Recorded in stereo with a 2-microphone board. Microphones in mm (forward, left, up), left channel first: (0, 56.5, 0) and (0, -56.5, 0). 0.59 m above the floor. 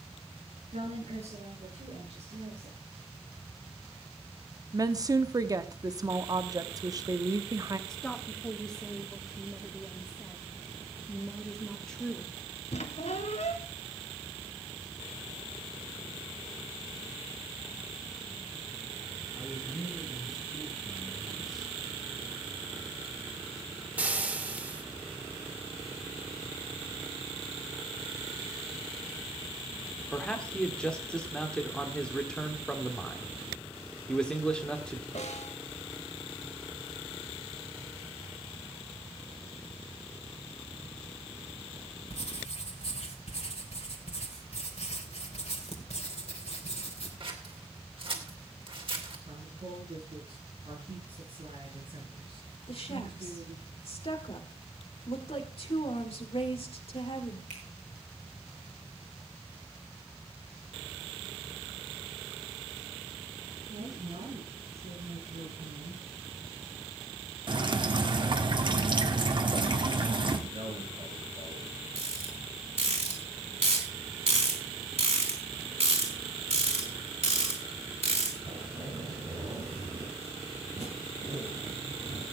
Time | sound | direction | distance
0.7 | a woman speaking | 70° right (ahead or behind) | 9 m
4.7 | a woman speaking | 30° right (ahead or behind) | 0.8 m
7.9 | a woman speaking | 5° left (ahead or behind) | 1.2 m
12.7 | a squeak | 70° left (ahead or behind) | 1.3 m
19.3 | a man speaking | centre (ahead or behind) | 5 m
24.0 | frying | 15° right (ahead or behind) | 1.1 m
30.1 | a man speaking | 10° left (ahead or behind) | 1.4 m
35.1 | a snare drum | 80° left | 1.1 m
42.1 | writing | 70° left (ahead or behind) | 3 m
47.2 | scissors | 50° right (ahead or behind) | 2.5 m
49.3 | a man speaking | 55° right (ahead or behind) | 8.5 m
52.7 | a woman speaking | 55° left (ahead or behind) | 2.5 m
57.5 | a finger snap | 85° right | 7.5 m
63.6 | a woman speaking | 75° right (ahead or behind) | 9.5 m
67.5 | dripping | 45° right (ahead or behind) | 1.4 m
70.5 | a man speaking | 55° right (ahead or behind) | 9.5 m
72.0 | a rattle | 70° right (ahead or behind) | 4.5 m
78.4 | a zipper | 65° right (ahead or behind) | 7.5 m